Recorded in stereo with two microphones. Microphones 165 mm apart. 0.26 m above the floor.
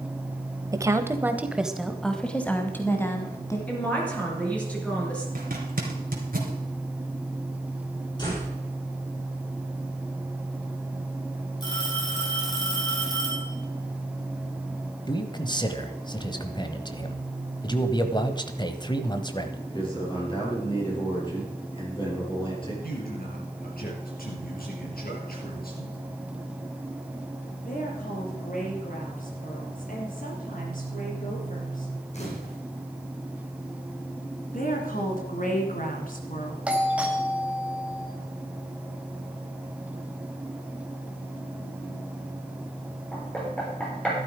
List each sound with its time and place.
0.7 s a woman speaking: 20° right (ahead or behind), 0.9 m; by 3.6 s 15° left (ahead or behind), 1.6 m
3.7 s a man speaking: 10° left (ahead or behind), 4 m
5.3 s a zipper: 60° right (ahead or behind), 3 m
8.2 s a door slam: 30° left (ahead or behind), 6 m
11.6 s a phone ringing: 25° left (ahead or behind), 5.5 m
15.1 s a man speaking: 25° left (ahead or behind), 1.1 m
19.7 s a man speaking: 30° left (ahead or behind), 6.5 m
22.8 s a man speaking: 65° left (ahead or behind), 5 m
27.6 s a woman speaking: 55° left (ahead or behind), 4.5 m
32.1 s a camera shutter: 40° left (ahead or behind), 4 m
34.5 s a woman speaking: 55° left (ahead or behind), 3 m
36.7 s a doorbell: 10° right (ahead or behind), 2 m
43.1 s knocking: 5° left (ahead or behind), 6 m